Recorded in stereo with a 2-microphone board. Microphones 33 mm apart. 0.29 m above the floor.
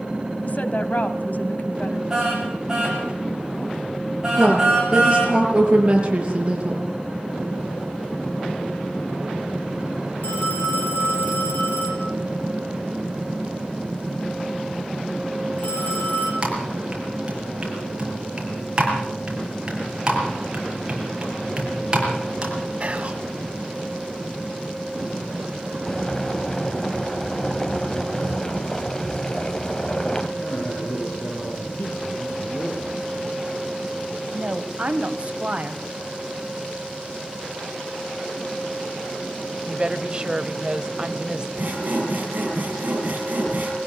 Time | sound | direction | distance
0.4 | a woman speaking | 50° left (ahead or behind) | 1.9 m
2.1 | a car horn | 15° right (ahead or behind) | 8 m
4.4 | a woman speaking | 35° right (ahead or behind) | 6 m
10.2 | a phone ringing | 65° left (ahead or behind) | 7 m
16.4 | typing on a keyboard | 25° right (ahead or behind) | 6.5 m
22.8 | whispering | 40° right (ahead or behind) | 1.9 m
25.9 | boiling | 20° left (ahead or behind) | 1.3 m
30.4 | a man speaking | 45° left (ahead or behind) | 6 m
34.3 | a woman speaking | 40° right (ahead or behind) | 1.7 m
39.7 | a woman speaking | 30° right (ahead or behind) | 1.1 m
41.6 | sawing | 60° right (ahead or behind) | 5.5 m